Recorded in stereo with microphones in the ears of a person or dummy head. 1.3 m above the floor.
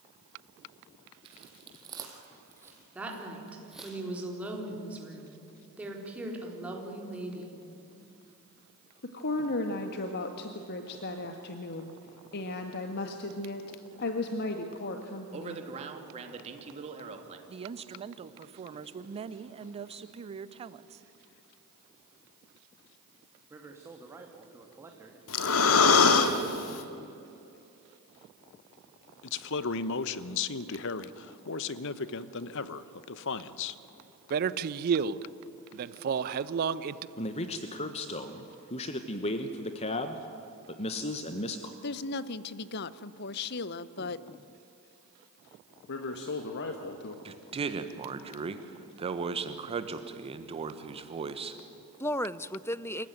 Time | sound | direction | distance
1.2 | footsteps | 30° right (ahead or behind) | 3.5 m
3.0 | a woman speaking | 10° right (ahead or behind) | 4 m
9.0 | a woman speaking | 60° left (ahead or behind) | 1.4 m
15.3 | a man speaking | 35° right (ahead or behind) | 3 m
17.5 | a woman speaking | 25° right (ahead or behind) | 0.9 m
23.5 | a man speaking | 10° right (ahead or behind) | 1.6 m
25.3 | breathing | 75° left (ahead or behind) | 1.7 m
29.2 | a man speaking | 70° left (ahead or behind) | 1.0 m
34.3 | a man speaking | 50° right (ahead or behind) | 0.8 m
37.2 | a man speaking | 35° left (ahead or behind) | 1.2 m
41.8 | a woman speaking | 55° left (ahead or behind) | 0.9 m
45.9 | a man speaking | 60° left (ahead or behind) | 1.4 m
47.2 | a man speaking | 25° right (ahead or behind) | 1.3 m
52.0 | a woman speaking | 10° left (ahead or behind) | 0.5 m